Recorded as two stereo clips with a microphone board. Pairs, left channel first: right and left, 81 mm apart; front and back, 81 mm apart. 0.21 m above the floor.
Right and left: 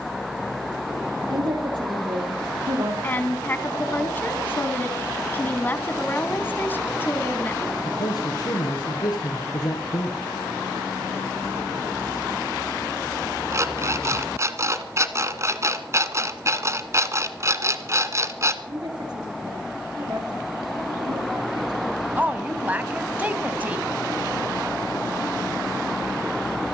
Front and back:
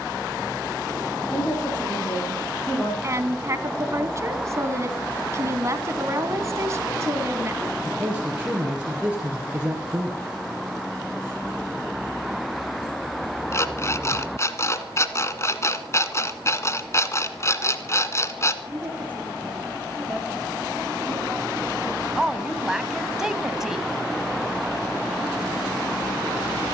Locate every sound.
1.3 s a woman speaking: 70° left, 5.5 m
3.0 s a woman speaking: 145° right, 1.5 m
7.8 s a man speaking: 110° right, 4 m
13.5 s an alarm clock: 45° left, 1.3 m
18.7 s a woman speaking: 110° left, 4 m
22.2 s a woman speaking: 110° left, 1.1 m